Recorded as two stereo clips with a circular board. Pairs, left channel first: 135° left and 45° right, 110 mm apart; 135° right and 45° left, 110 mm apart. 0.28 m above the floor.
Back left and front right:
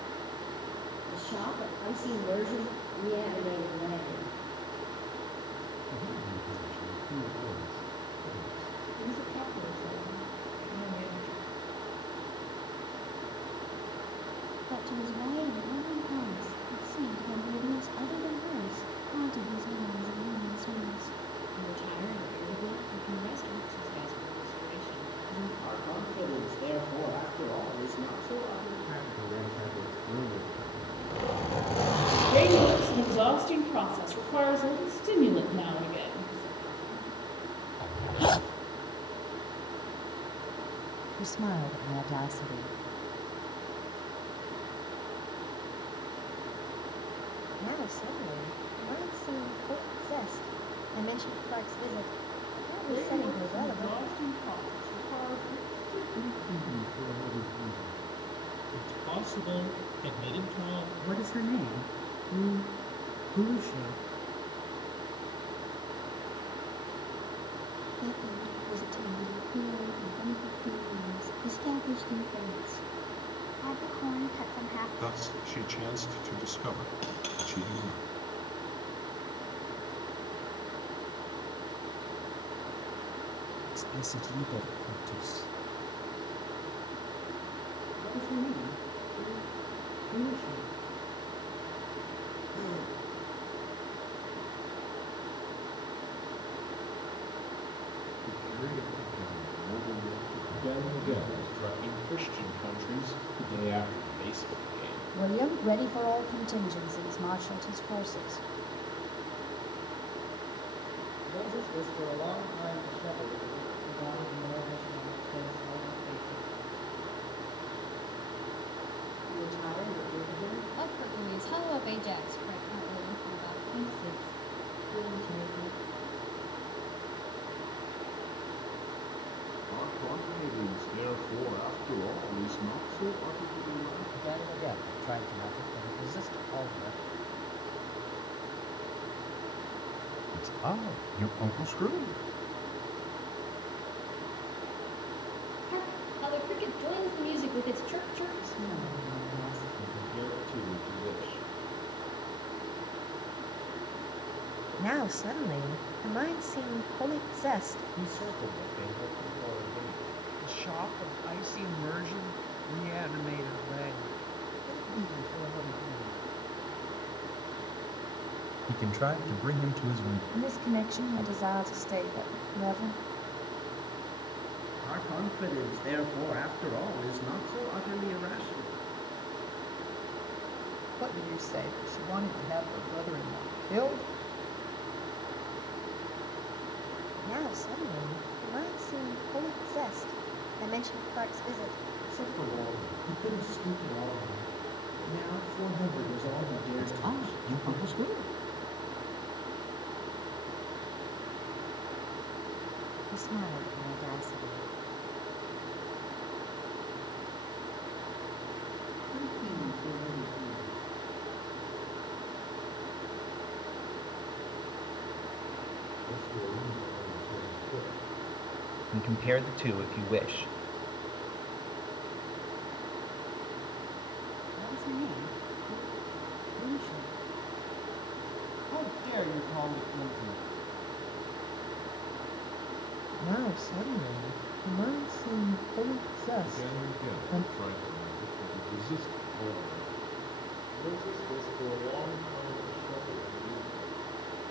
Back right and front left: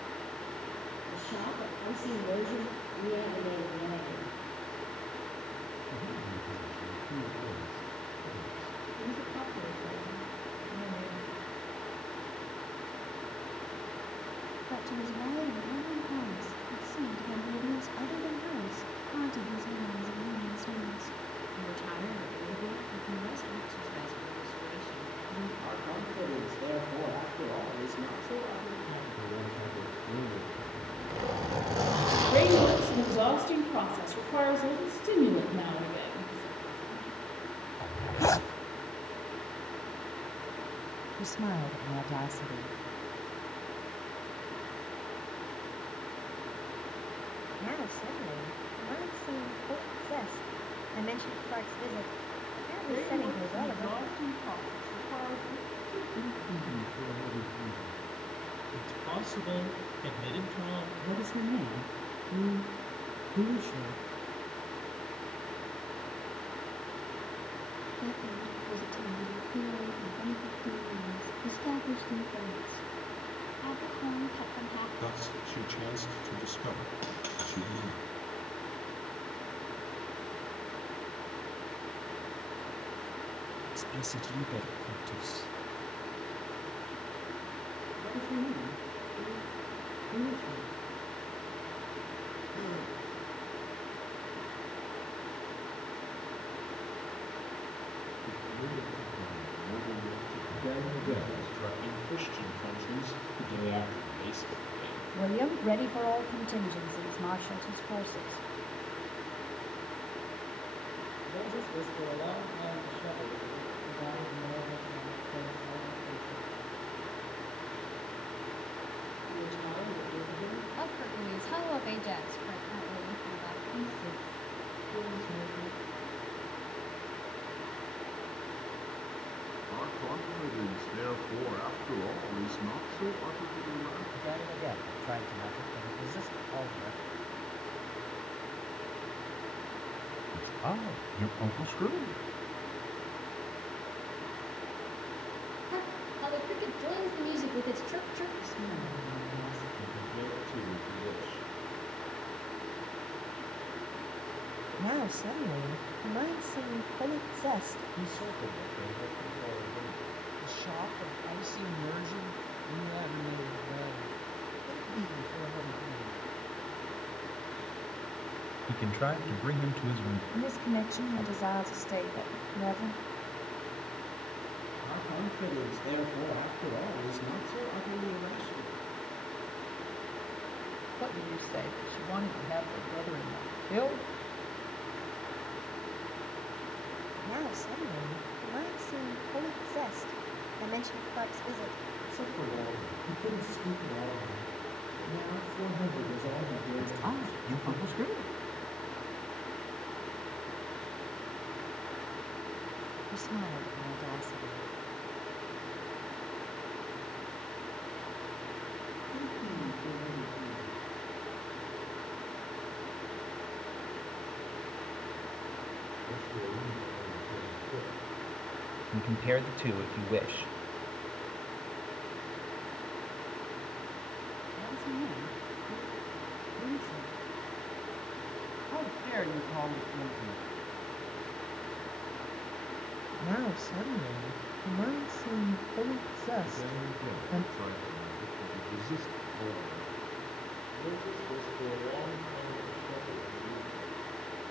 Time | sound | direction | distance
1.1 | a woman speaking | 155° right | 6.5 m
5.9 | a man speaking | 140° right | 5.5 m
9.0 | a woman speaking | 120° left | 5.5 m
14.7 | a woman speaking | 80° right | 2.5 m
21.6 | a woman speaking | 140° left | 4 m
25.6 | a man speaking | 100° left | 7 m
28.9 | a man speaking | 160° right | 4 m
30.6 | a zipper | 100° left | 6.5 m
32.3 | a woman speaking | 155° left | 7.5 m
37.8 | a zipper | 170° left | 0.8 m
41.2 | a woman speaking | 175° left | 1.3 m
47.5 | a woman speaking | 150° left | 1.3 m
52.9 | a woman speaking | 145° left | 2.5 m
56.1 | a man speaking | 170° right | 3.5 m
58.7 | a man speaking | 140° left | 3.5 m
61.0 | a woman speaking | 70° left | 3.5 m
68.0 | a woman speaking | 60° right | 1.8 m
73.6 | a woman speaking | 165° right | 2.5 m
75.0 | a man speaking | 130° right | 3 m
77.0 | a dropped coin | 115° left | 8 m
83.7 | a woman speaking | 140° left | 1.0 m
88.0 | a woman speaking | 120° left | 4 m
92.5 | a gasp | 175° left | 4 m
98.3 | a man speaking | 150° right | 4.5 m
100.5 | a man speaking | 170° left | 4 m
101.8 | a man speaking | 155° right | 5.5 m
105.1 | a woman speaking | 155° left | 1.5 m
111.3 | a man speaking | 175° right | 9.5 m
113.9 | a man speaking | 150° left | 6 m
119.3 | a woman speaking | 165° right | 9 m
120.8 | a woman speaking | 150° left | 2.5 m
123.7 | a woman speaking | 170° left | 4 m
129.7 | a man speaking | 145° left | 3 m
134.1 | a man speaking | 100° left | 1.3 m
140.3 | a man speaking | 170° left | 1.3 m
145.7 | a woman speaking | 105° left | 6 m
148.4 | a woman speaking | 155° right | 7 m
149.8 | a man speaking | 145° right | 7 m
154.7 | a woman speaking | 35° left | 1.4 m
158.0 | a man speaking | 160° right | 2.0 m
160.4 | a woman speaking | 30° left | 1.2 m
164.7 | a man speaking | 125° left | 1.4 m
168.7 | a man speaking | 75° right | 1.5 m
170.3 | a woman speaking | 85° right | 1.8 m
174.8 | a man speaking | 120° right | 3.5 m
181.0 | a woman speaking | 75° right | 1.6 m
187.2 | a woman speaking | straight ahead | 1.2 m
192.0 | a man speaking | 160° left | 7.5 m
196.8 | a man speaking | 25° right | 1.9 m
203.1 | a woman speaking | 145° left | 1.2 m
209.1 | a man speaking | 140° right | 4.5 m
216.0 | a man speaking | 95° left | 8 m
218.9 | a man speaking | 5° left | 1.1 m
224.6 | a woman speaking | 70° right | 2 m
228.7 | a man speaking | 150° left | 2 m
233.1 | a woman speaking | 140° left | 1.2 m
236.4 | a man speaking | 100° left | 2.5 m
240.7 | a man speaking | 175° right | 7 m